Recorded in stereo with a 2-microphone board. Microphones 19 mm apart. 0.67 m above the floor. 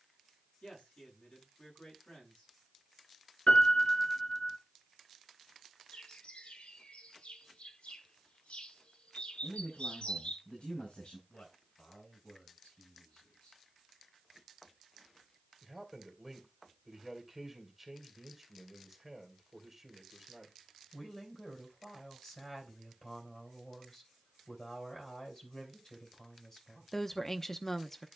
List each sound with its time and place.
0.6 s a man speaking: 70° left (ahead or behind), 4.5 m
3.5 s a piano: 60° left (ahead or behind), 2.0 m
5.9 s a bird: 80° left, 0.8 m
9.4 s a man speaking: 80° left, 4.5 m
11.3 s a man speaking: 85° left, 5.5 m
15.6 s a man speaking: 15° right (ahead or behind), 2.5 m
20.9 s a woman speaking: 35° left (ahead or behind), 3 m
26.9 s a woman speaking: 20° left (ahead or behind), 0.6 m